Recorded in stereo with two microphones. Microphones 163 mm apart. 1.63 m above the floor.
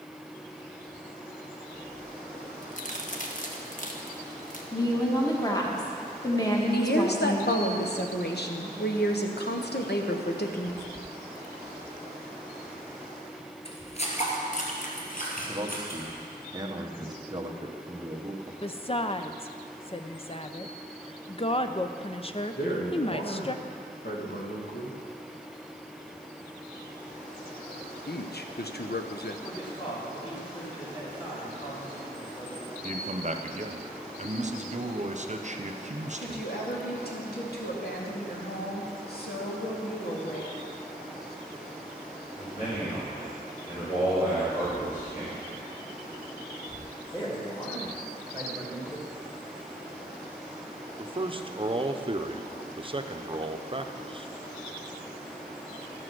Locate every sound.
2.6 s a crack: 50° left (ahead or behind), 1.2 m
4.7 s a woman speaking: 20° left (ahead or behind), 1.3 m
6.7 s a woman speaking: 75° left (ahead or behind), 1.0 m
13.7 s footsteps: 35° left (ahead or behind), 1.9 m; by 16.1 s 60° left (ahead or behind), 3.5 m
15.4 s a man speaking: 25° right (ahead or behind), 1.3 m
18.6 s a woman speaking: 35° left (ahead or behind), 0.5 m
22.6 s a man speaking: 75° left (ahead or behind), 2 m
28.1 s a man speaking: 75° left (ahead or behind), 0.7 m
29.4 s a man speaking: 45° left (ahead or behind), 4 m
32.8 s a man speaking: 45° right (ahead or behind), 0.8 m
36.2 s a woman speaking: 70° left (ahead or behind), 2 m
42.4 s a man speaking: 75° left (ahead or behind), 5 m
47.1 s a man speaking: 25° left (ahead or behind), 2.5 m
51.0 s a man speaking: 30° right (ahead or behind), 0.7 m